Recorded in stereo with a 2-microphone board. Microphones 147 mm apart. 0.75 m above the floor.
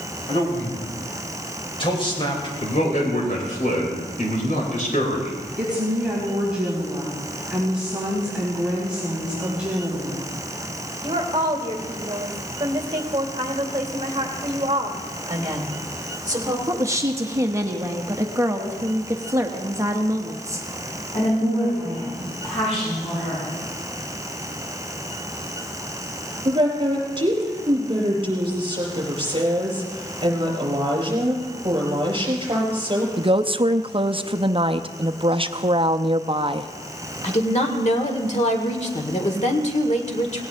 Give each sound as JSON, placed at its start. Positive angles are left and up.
{"t": 0.3, "sound": "a man speaking", "side_deg": 40, "distance_m": 5.0}
{"t": 2.6, "sound": "a man speaking", "side_deg": 65, "distance_m": 4.5}
{"t": 5.6, "sound": "a woman speaking", "side_deg": -5, "distance_m": 3.5}
{"t": 11.0, "sound": "a woman speaking", "side_deg": -30, "distance_m": 2.5}
{"t": 15.3, "sound": "a woman speaking", "side_deg": -25, "distance_m": 3.0}
{"t": 16.7, "sound": "a woman speaking", "side_deg": -20, "distance_m": 1.1}
{"t": 21.1, "sound": "a woman speaking", "side_deg": 55, "distance_m": 8.0}
{"t": 26.4, "sound": "a woman speaking", "side_deg": -35, "distance_m": 5.0}
{"t": 33.2, "sound": "a woman speaking", "side_deg": -40, "distance_m": 0.6}
{"t": 37.2, "sound": "a woman speaking", "side_deg": 50, "distance_m": 1.8}